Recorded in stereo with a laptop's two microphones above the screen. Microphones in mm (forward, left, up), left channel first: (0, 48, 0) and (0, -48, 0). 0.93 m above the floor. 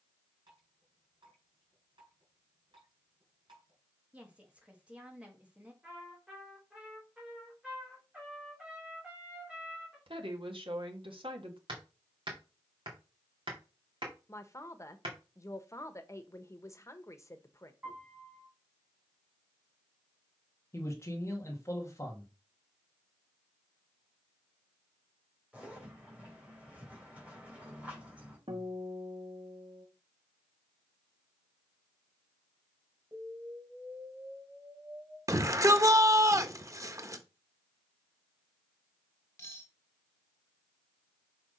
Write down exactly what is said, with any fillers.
Yes, yes, Christy, I'm noticing it. Teddy was showing decided. My father, your father ate when he was hungry, said the prince. He was genial and full of fun. Come on!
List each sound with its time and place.
0.5 s dripping: 50° right (ahead or behind), 4.5 m
4.1 s a woman speaking: 10° right (ahead or behind), 1.6 m
5.8 s a trumpet: 10° right (ahead or behind), 3.5 m
10.1 s a woman speaking: 60° right (ahead or behind), 1.5 m
11.7 s hammering: 55° right (ahead or behind), 2.5 m
14.3 s a man speaking: 30° left (ahead or behind), 1.0 m
17.8 s a piano: 15° right (ahead or behind), 4 m
20.7 s a man speaking: 30° left (ahead or behind), 1.7 m
25.5 s a zipper: 10° right (ahead or behind), 3.5 m
28.5 s a guitar: 70° right (ahead or behind), 1.9 m
33.1 s an explosion: 25° right (ahead or behind), 3 m
35.3 s a shout: 30° right (ahead or behind), 1.2 m
39.4 s cutlery clinking: 25° left (ahead or behind), 1.6 m